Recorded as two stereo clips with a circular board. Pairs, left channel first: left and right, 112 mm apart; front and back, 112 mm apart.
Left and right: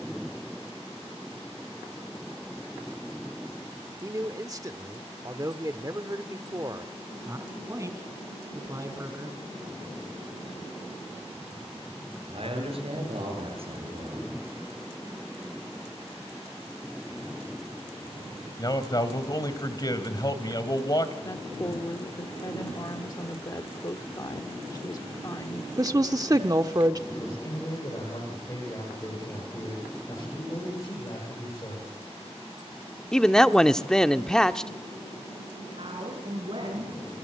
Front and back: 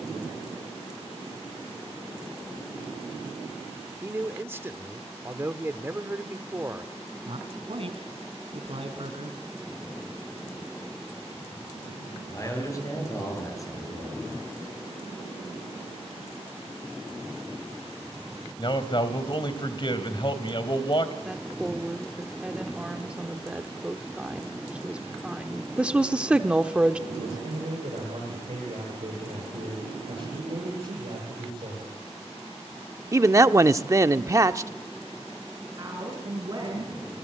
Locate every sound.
4.0 s a man speaking: 120° right, 1.2 m
7.2 s a man speaking: 150° right, 3.5 m
12.3 s a man speaking: 60° right, 8.5 m
18.6 s a man speaking: 40° left, 2.5 m
21.2 s a woman speaking: 105° left, 0.9 m
25.8 s a woman speaking: 105° right, 0.9 m
27.1 s a man speaking: 150° left, 10 m
33.1 s a man speaking: 170° left, 0.7 m
35.8 s a woman speaking: 125° right, 5.5 m